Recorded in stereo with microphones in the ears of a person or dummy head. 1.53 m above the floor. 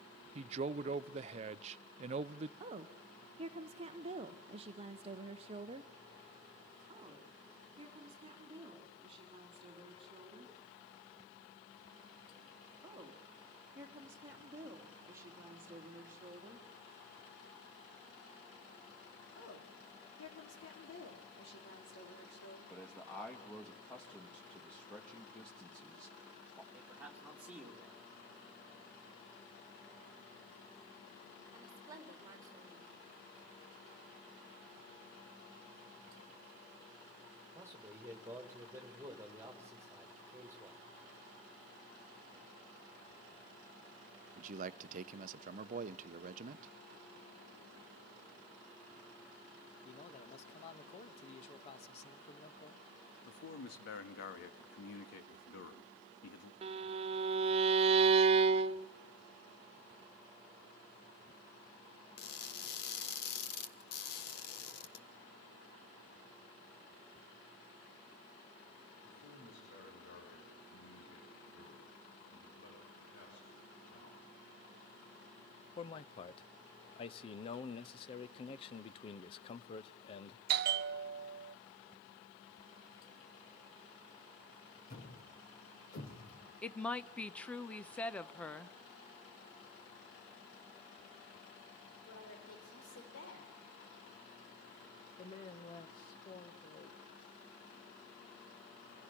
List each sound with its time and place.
0.3 s a man speaking: 40° right (ahead or behind), 0.6 m
2.6 s a woman speaking: 35° right (ahead or behind), 0.9 m
6.9 s a woman speaking: 30° right (ahead or behind), 4.5 m
12.8 s a woman speaking: 15° right (ahead or behind), 3.5 m
19.4 s a woman speaking: 80° left, 4 m
22.7 s a man speaking: 10° left (ahead or behind), 1.7 m
26.7 s a man speaking: 5° right (ahead or behind), 3.5 m
31.5 s a woman speaking: 20° right (ahead or behind), 4 m
37.5 s a man speaking: 15° right (ahead or behind), 2 m
44.4 s a man speaking: 50° right (ahead or behind), 0.7 m
49.8 s a man speaking: 40° left (ahead or behind), 1.6 m
53.2 s a man speaking: 65° left (ahead or behind), 1.9 m
56.6 s a violin: 35° right (ahead or behind), 0.5 m
62.2 s crushing: 70° left (ahead or behind), 1.3 m
69.0 s a man speaking: 65° left (ahead or behind), 8 m
75.8 s a man speaking: 35° left (ahead or behind), 0.7 m
80.5 s a bell: 60° right (ahead or behind), 0.5 m
84.9 s a thud: 55° left (ahead or behind), 3 m
86.6 s a woman speaking: 10° left (ahead or behind), 0.7 m
92.0 s a woman speaking: 80° left, 5 m
95.2 s a woman speaking: 35° left (ahead or behind), 1.1 m